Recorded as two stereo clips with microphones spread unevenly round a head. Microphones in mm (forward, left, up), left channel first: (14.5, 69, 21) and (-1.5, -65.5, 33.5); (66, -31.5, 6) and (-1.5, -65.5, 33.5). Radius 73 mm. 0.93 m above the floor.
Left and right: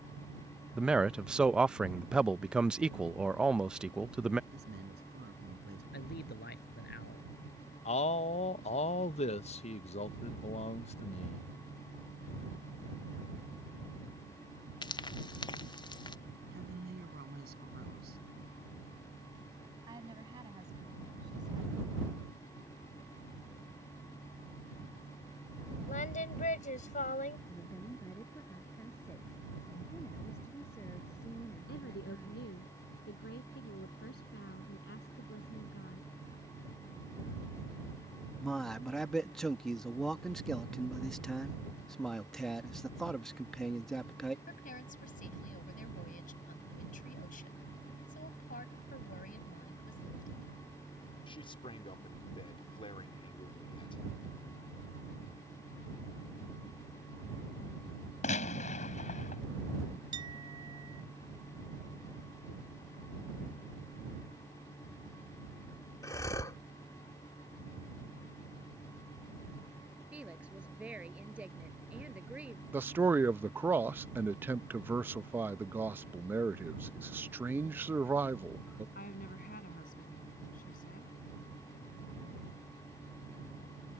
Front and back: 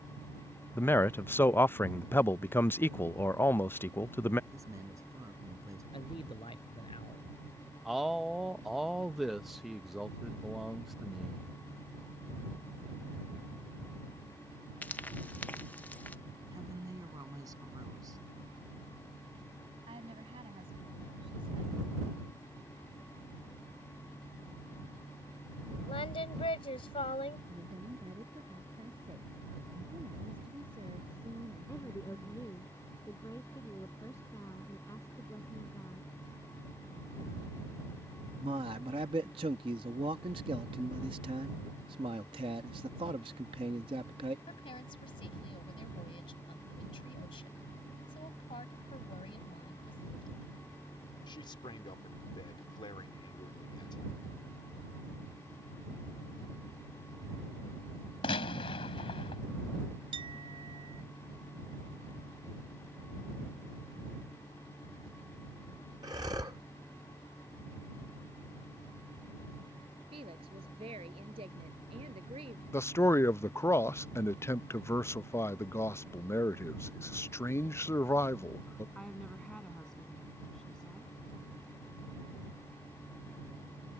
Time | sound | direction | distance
0.8 | a man speaking | 10° right | ?
4.5 | a man speaking | 110° right | ?
5.9 | a man speaking | 75° left | ?
7.8 | a man speaking | 105° left | ?
14.8 | frying | 55° left | ?
16.5 | a woman speaking | 120° right | ?
19.9 | a woman speaking | 160° right | ?
25.9 | singing | 45° left | ?
27.5 | a woman speaking | 155° left | ?
31.7 | a woman speaking | 100° left | ?
38.4 | a man speaking | 170° left | ?
44.5 | a woman speaking | 55° left | ?
51.3 | a man speaking | 30° left | ?
58.2 | a gunshot | 45° left | ?
60.1 | a clink | 160° right | ?
66.0 | breathing | 155° left | ?
70.1 | a woman speaking | straight behind | ?
72.7 | a man speaking | 20° right | ?
79.0 | a woman speaking | 115° left | ?